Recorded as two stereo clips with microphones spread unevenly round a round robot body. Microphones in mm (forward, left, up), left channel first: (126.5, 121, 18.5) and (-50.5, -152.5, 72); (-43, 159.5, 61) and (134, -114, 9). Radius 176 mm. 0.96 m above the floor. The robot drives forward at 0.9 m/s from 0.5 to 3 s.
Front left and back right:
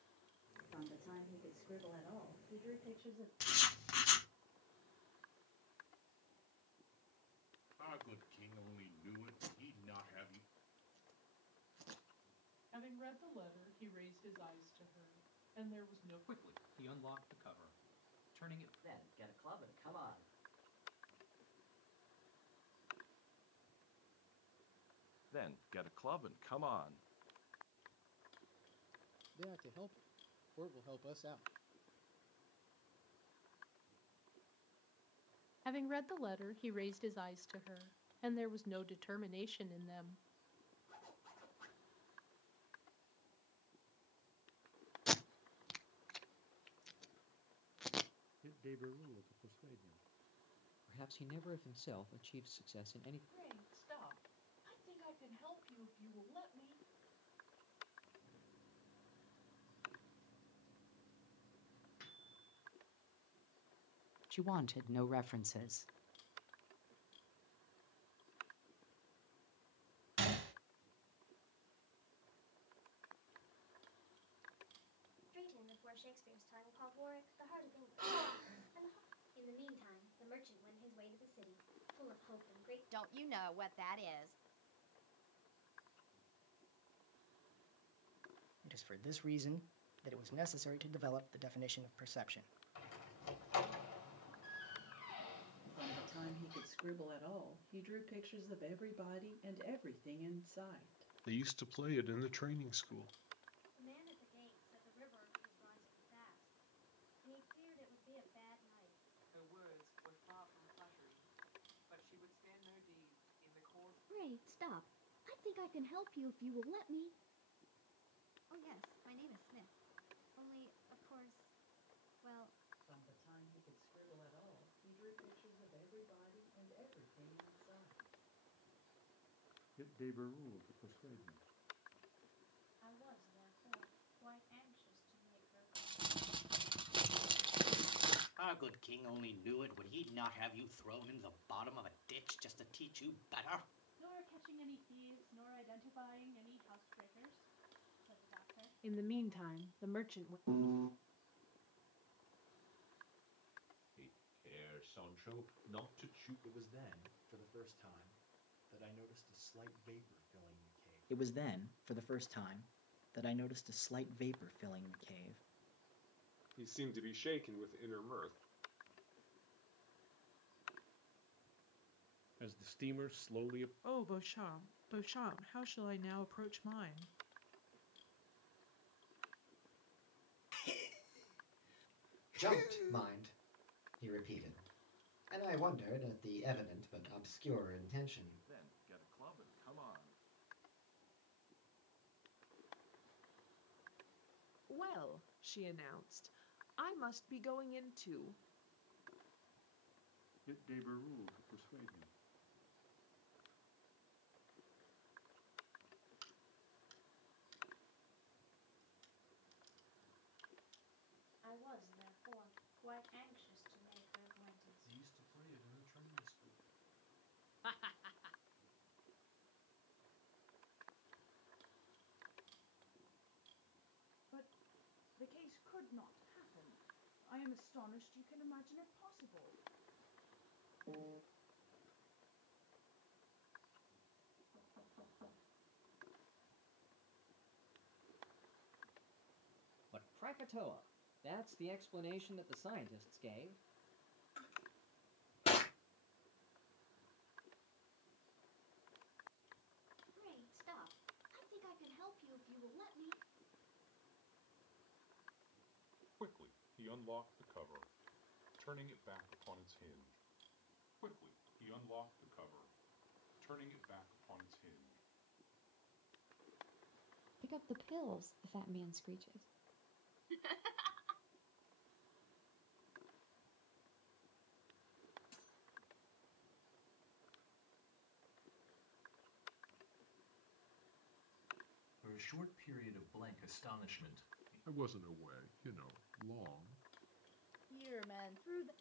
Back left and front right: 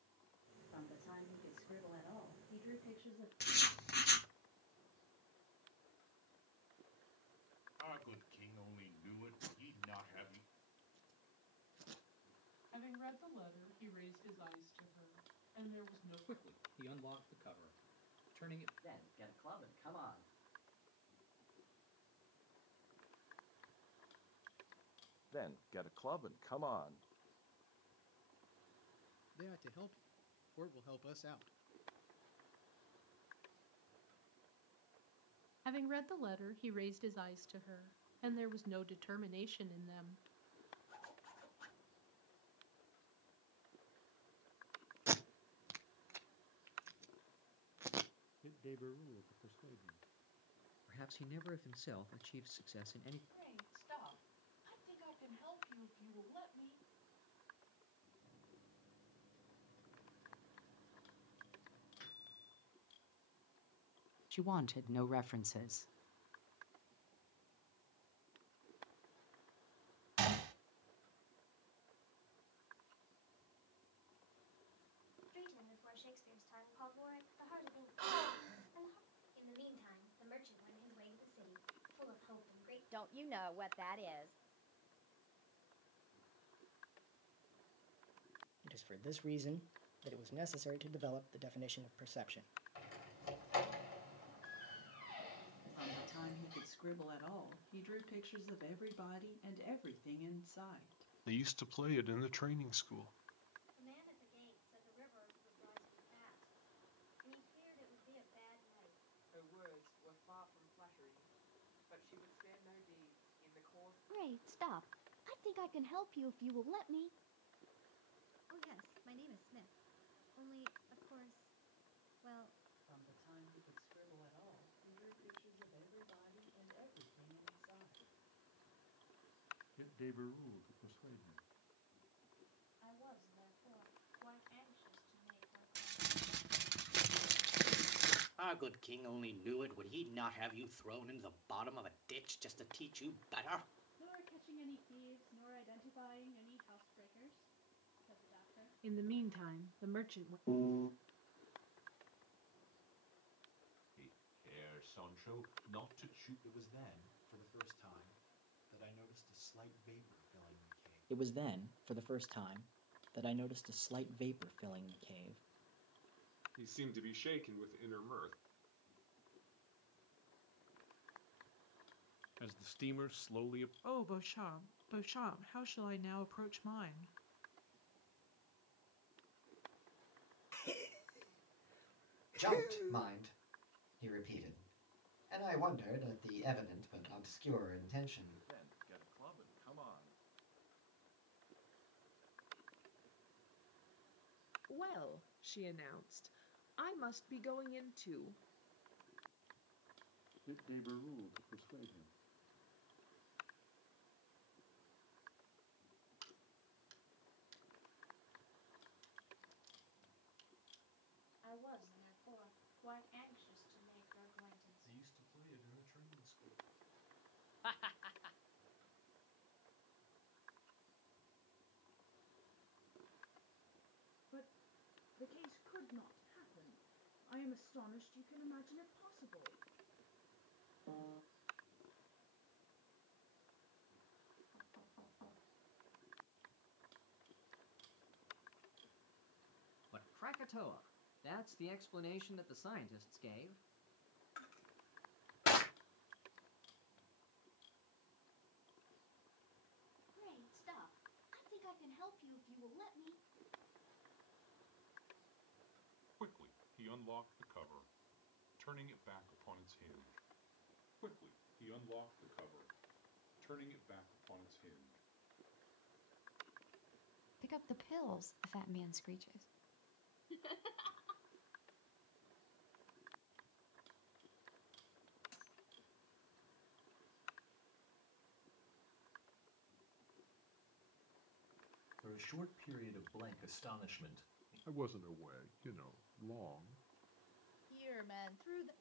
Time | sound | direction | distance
0.7 | a woman speaking | 140° left | 3 m
3.4 | writing | 60° left | 1.5 m
7.8 | a man speaking | 105° left | 2.5 m
9.4 | tape being pulled | 120° right | 2 m
12.7 | a woman speaking | 165° left | 5.5 m
16.3 | a man speaking | 55° left | 1.8 m
18.8 | a man speaking | 170° right | 4 m
25.3 | a man speaking | 40° left | 0.7 m
29.4 | a man speaking | 155° left | 0.5 m
35.6 | a woman speaking | 30° right | 1.0 m
40.9 | a zipper | 140° left | 7 m
45.1 | tape being pulled | 10° right | 0.7 m
48.4 | a man speaking | 175° right | 0.8 m
50.9 | a man speaking | 90° left | 0.6 m
53.3 | a woman speaking | 145° left | 5 m
58.2 | a microwave | 120° left | 4.5 m
64.3 | a woman speaking | 85° left | 0.6 m
70.2 | a gunshot | 75° right | 1.7 m
75.3 | a woman speaking | 170° left | 4 m
78.0 | a gasp | 55° right | 1.5 m
79.3 | a woman speaking | 130° left | 4.5 m
82.9 | a woman speaking | 125° right | 0.6 m
88.6 | a man speaking | 110° right | 0.7 m
92.8 | a door slam | 105° left | 4 m
95.8 | a woman speaking | 165° left | 2 m
101.3 | a man speaking | 100° left | 0.6 m
103.8 | a woman speaking | 140° left | 6 m
109.3 | a woman speaking | 170° right | 3.5 m
114.1 | a woman speaking | 55° right | 0.5 m
118.5 | a woman speaking | 85° right | 0.9 m
122.9 | a woman speaking | 140° left | 4.5 m
129.8 | a man speaking | 130° left | 1.4 m
132.8 | a woman speaking | 150° left | 6 m
135.8 | crumpling | 45° right | 0.7 m
138.4 | a man speaking | 30° left | 1.7 m
144.0 | a woman speaking | 170° right | 1.7 m
148.8 | a woman speaking | 25° right | 0.8 m
150.5 | a piano | 170° right | 0.9 m
154.0 | a man speaking | 150° left | 5 m
156.4 | a man speaking | 170° left | 2.5 m
161.1 | a man speaking | 10° left | 1.0 m
166.6 | a man speaking | 40° right | 1.3 m
172.4 | a man speaking | 170° left | 0.6 m
173.8 | a woman speaking | 85° left | 0.7 m
180.5 | a gasp | 55° left | 0.8 m
182.4 | a man speaking | 130° left | 6 m
188.5 | a man speaking | 80° right | 1.4 m
194.7 | a woman speaking | 65° left | 0.8 m
200.5 | a man speaking | 45° left | 1.7 m
206.2 | a crack | 85° right | 2.5 m
211.4 | a woman speaking | 175° left | 3.5 m
214.8 | a man speaking | straight behind | 5.5 m
217.6 | laughter | 110° left | 0.9 m
224.3 | a woman speaking | 70° left | 1.5 m
230.9 | a piano | 55° right | 0.8 m
234.5 | knocking | 175° left | 6 m
239.9 | a man speaking | 165° left | 0.9 m
244.4 | crushing | 130° left | 2.5 m
250.2 | a woman speaking | 175° right | 3 m
256.2 | a man speaking | 45° right | 1.4 m
261.0 | a man speaking | 65° left | 2.5 m
267.4 | a woman speaking | 160° left | 0.7 m
270.3 | laughter | 160° right | 0.5 m
275.3 | a dropped coin | 135° left | 5.5 m
282.0 | a man speaking | 45° left | 2.5 m
284.7 | a man speaking | 120° right | 0.8 m
287.7 | a woman speaking | 135° left | 0.9 m